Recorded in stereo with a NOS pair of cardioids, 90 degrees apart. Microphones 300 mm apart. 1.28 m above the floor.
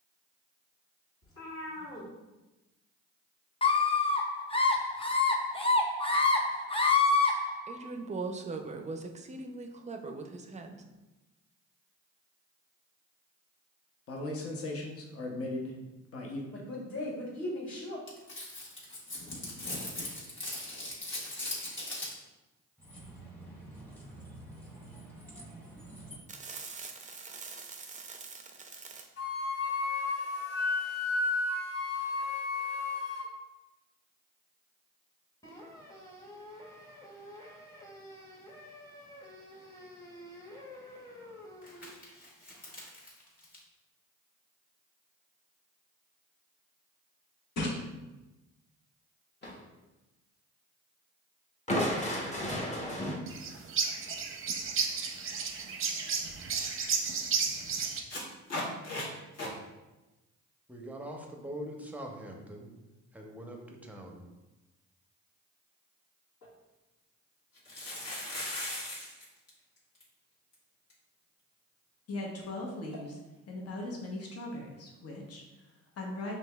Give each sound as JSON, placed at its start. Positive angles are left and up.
{"t": 1.2, "sound": "a cat meowing", "azimuth_deg": 55, "distance_m": 1.8}
{"t": 3.6, "sound": "a scream", "azimuth_deg": 20, "distance_m": 0.8}
{"t": 7.7, "sound": "a woman speaking", "azimuth_deg": -25, "distance_m": 0.5}
{"t": 14.1, "sound": "a man speaking", "azimuth_deg": 50, "distance_m": 0.8}
{"t": 16.5, "sound": "a woman speaking", "azimuth_deg": 45, "distance_m": 1.6}
{"t": 18.1, "sound": "crumpling", "azimuth_deg": 40, "distance_m": 1.4}
{"t": 22.8, "sound": "keys jangling", "azimuth_deg": 5, "distance_m": 1.1}
{"t": 26.3, "sound": "frying", "azimuth_deg": -25, "distance_m": 0.5}
{"t": 29.2, "sound": "a flute", "azimuth_deg": 55, "distance_m": 1.3}
{"t": 35.4, "sound": "a squeak", "azimuth_deg": 10, "distance_m": 1.0}
{"t": 41.6, "sound": "crumpling", "azimuth_deg": 30, "distance_m": 1.6}
{"t": 47.6, "sound": "a splash", "azimuth_deg": 65, "distance_m": 1.9}
{"t": 49.4, "sound": "a drawer", "azimuth_deg": 35, "distance_m": 1.2}
{"t": 51.7, "sound": "crushing", "azimuth_deg": 25, "distance_m": 0.9}
{"t": 53.3, "sound": "a bird", "azimuth_deg": -45, "distance_m": 0.6}
{"t": 58.1, "sound": "tape being pulled", "azimuth_deg": 55, "distance_m": 1.5}
{"t": 60.7, "sound": "a man speaking", "azimuth_deg": -5, "distance_m": 0.7}
{"t": 66.4, "sound": "crumpling", "azimuth_deg": 65, "distance_m": 1.7}
{"t": 72.1, "sound": "a woman speaking", "azimuth_deg": 55, "distance_m": 0.9}